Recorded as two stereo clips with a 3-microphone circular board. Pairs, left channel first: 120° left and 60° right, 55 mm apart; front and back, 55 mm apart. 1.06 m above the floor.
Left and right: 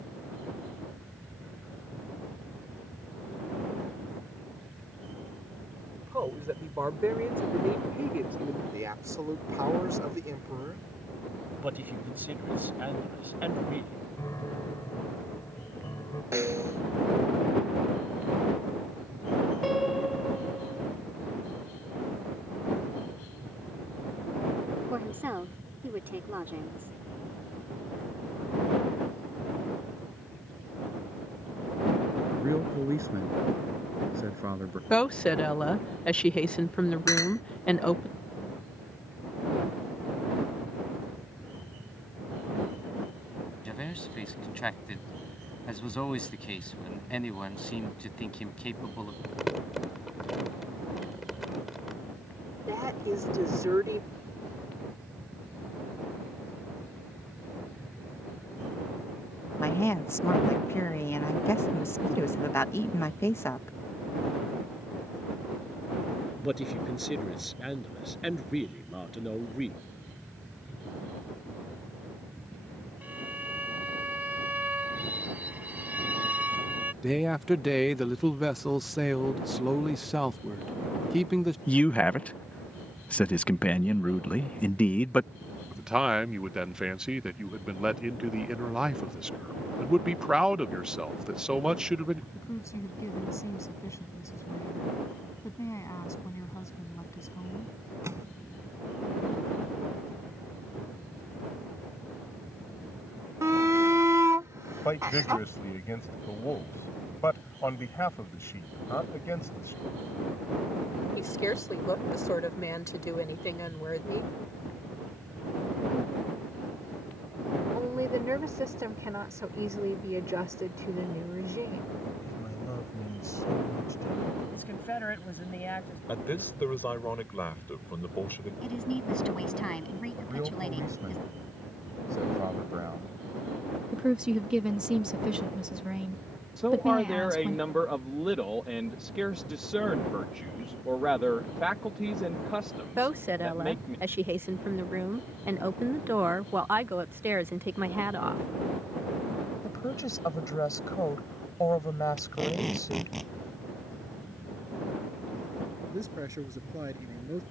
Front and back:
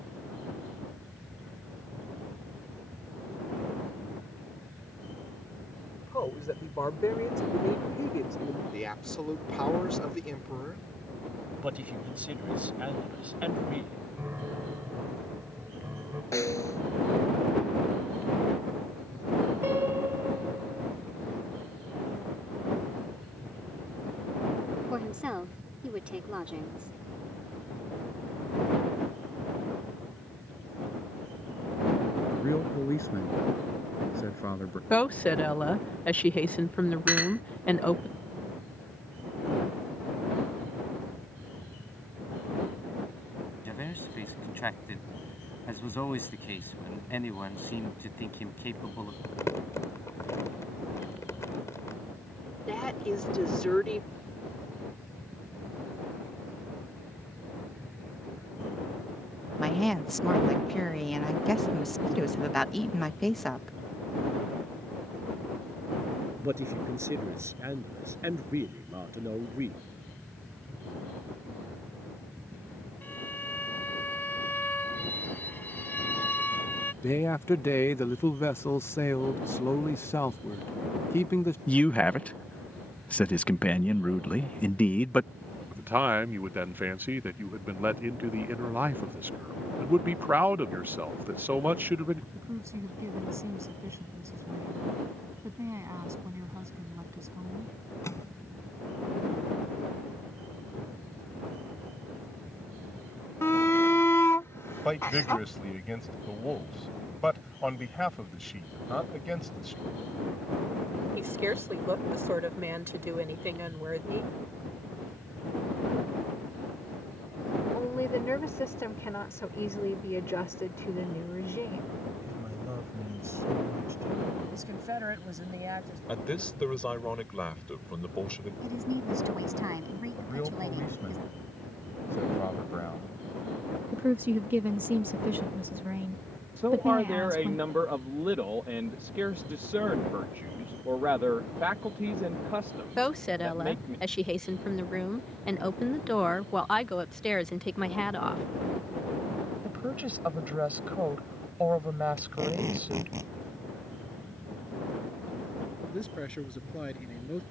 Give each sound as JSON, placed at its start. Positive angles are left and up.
{"t": 6.0, "sound": "a man speaking", "azimuth_deg": -20}
{"t": 8.7, "sound": "a man speaking", "azimuth_deg": -80}
{"t": 11.6, "sound": "a man speaking", "azimuth_deg": -115}
{"t": 14.2, "sound": "a piano", "azimuth_deg": 130}
{"t": 16.3, "sound": "a snare drum", "azimuth_deg": -25}
{"t": 19.6, "sound": "a piano", "azimuth_deg": -145}
{"t": 24.9, "sound": "a woman speaking", "azimuth_deg": -110}
{"t": 32.3, "sound": "a man speaking", "azimuth_deg": -30}
{"t": 34.9, "sound": "a woman speaking", "azimuth_deg": 55}
{"t": 37.1, "sound": "a clink", "azimuth_deg": 120}
{"t": 43.6, "sound": "a man speaking", "azimuth_deg": 50}
{"t": 49.2, "sound": "crumpling", "azimuth_deg": 30}
{"t": 52.7, "sound": "a woman speaking", "azimuth_deg": -75}
{"t": 59.6, "sound": "a woman speaking", "azimuth_deg": 85}
{"t": 66.4, "sound": "a man speaking", "azimuth_deg": -145}
{"t": 73.0, "sound": "a violin", "azimuth_deg": -20}
{"t": 77.0, "sound": "a man speaking", "azimuth_deg": 30}
{"t": 81.7, "sound": "a man speaking", "azimuth_deg": 60}
{"t": 85.7, "sound": "a man speaking", "azimuth_deg": -135}
{"t": 92.3, "sound": "a woman speaking", "azimuth_deg": 150}
{"t": 98.0, "sound": "a microwave", "azimuth_deg": -30}
{"t": 103.4, "sound": "a shout", "azimuth_deg": -35}
{"t": 104.8, "sound": "a man speaking", "azimuth_deg": 85}
{"t": 111.2, "sound": "a woman speaking", "azimuth_deg": 140}
{"t": 117.7, "sound": "a woman speaking", "azimuth_deg": -35}
{"t": 122.2, "sound": "a man speaking", "azimuth_deg": 145}
{"t": 124.5, "sound": "a woman speaking", "azimuth_deg": 175}
{"t": 126.1, "sound": "a man speaking", "azimuth_deg": 70}
{"t": 128.6, "sound": "a woman speaking", "azimuth_deg": -165}
{"t": 130.2, "sound": "a man speaking", "azimuth_deg": -40}
{"t": 133.9, "sound": "a woman speaking", "azimuth_deg": -130}
{"t": 136.6, "sound": "a man speaking", "azimuth_deg": -135}
{"t": 143.0, "sound": "a woman speaking", "azimuth_deg": -80}
{"t": 149.6, "sound": "a woman speaking", "azimuth_deg": 120}
{"t": 152.2, "sound": "tape being pulled", "azimuth_deg": -155}
{"t": 155.9, "sound": "a man speaking", "azimuth_deg": -75}